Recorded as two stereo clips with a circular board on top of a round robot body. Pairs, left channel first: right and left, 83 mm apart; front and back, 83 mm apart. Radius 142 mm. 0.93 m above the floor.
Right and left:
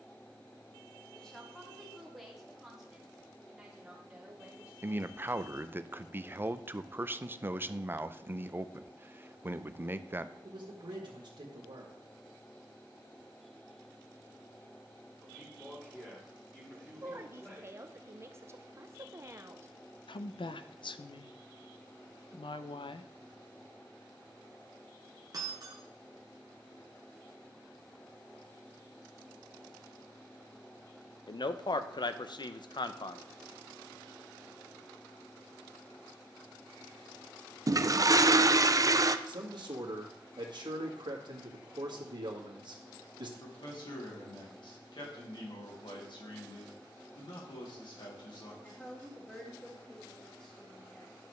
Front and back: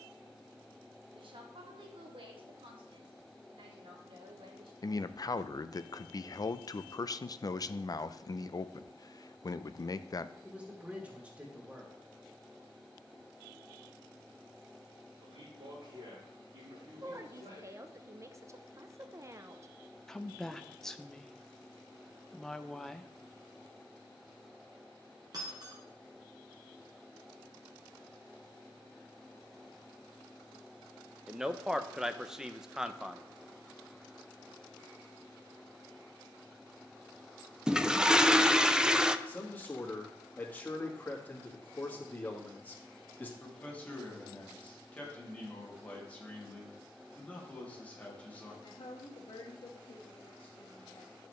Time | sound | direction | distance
1.1 | a woman speaking | 170° right | 1.7 m
4.8 | a man speaking | 30° left | 0.6 m
10.4 | a man speaking | 110° left | 1.9 m
15.2 | a man speaking | 160° right | 4.5 m
17.0 | a woman speaking | 140° left | 0.7 m
20.1 | a woman speaking | 85° right | 0.6 m
25.3 | breaking glass | 140° left | 1.1 m
31.3 | a man speaking | 95° right | 0.7 m
37.7 | a toilet flushing | 105° left | 0.6 m
39.3 | a man speaking | 70° left | 1.8 m
43.4 | a man speaking | 70° right | 2.5 m
48.6 | a woman speaking | 20° right | 1.6 m